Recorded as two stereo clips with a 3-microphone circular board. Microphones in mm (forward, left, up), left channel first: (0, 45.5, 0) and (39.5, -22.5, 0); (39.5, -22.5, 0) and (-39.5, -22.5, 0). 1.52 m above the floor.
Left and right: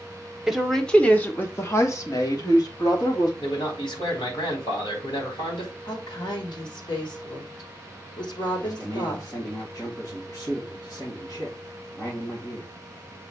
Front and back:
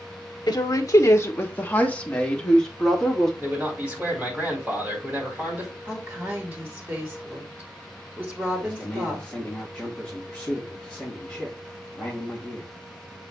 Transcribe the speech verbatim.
It originated with the housemaid whose brother was... It would not be squared my grandfather, who never farmed a... How kind his face looked. Was Robin's thought. Sending out jumpers in pursuit of the sinking ship, right in my view.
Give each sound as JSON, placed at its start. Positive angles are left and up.
{"t": 0.5, "sound": "a woman speaking", "azimuth_deg": 25, "distance_m": 1.2}
{"t": 3.4, "sound": "a man speaking", "azimuth_deg": 115, "distance_m": 4.0}
{"t": 5.8, "sound": "a woman speaking", "azimuth_deg": 115, "distance_m": 3.5}
{"t": 8.6, "sound": "a man speaking", "azimuth_deg": 80, "distance_m": 3.0}